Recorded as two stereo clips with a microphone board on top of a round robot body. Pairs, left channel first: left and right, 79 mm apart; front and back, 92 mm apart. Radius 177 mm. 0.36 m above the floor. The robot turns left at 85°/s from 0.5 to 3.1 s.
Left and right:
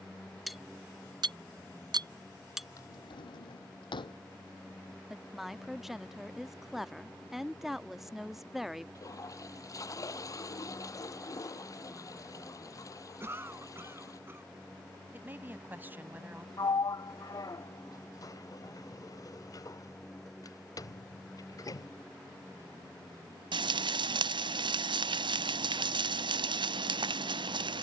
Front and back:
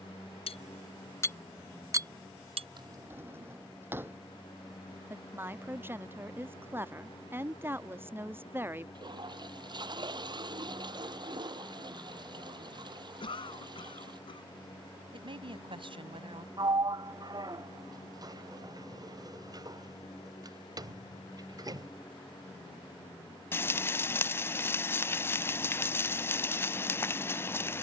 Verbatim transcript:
But my progenitor is clever, and doubtless knows very It may be a question whether I'll...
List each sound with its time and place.
0.5 s cutlery clinking: straight ahead; by 2.7 s 175° left
2.8 s a drawer: 140° left; by 4.2 s 110° left
5.1 s a woman speaking: 170° right
8.9 s a toilet flushing: 140° left
13.2 s a cough: 30° right
15.1 s a woman speaking: 155° right
16.6 s a sliding door: 135° left
23.5 s frying: 65° right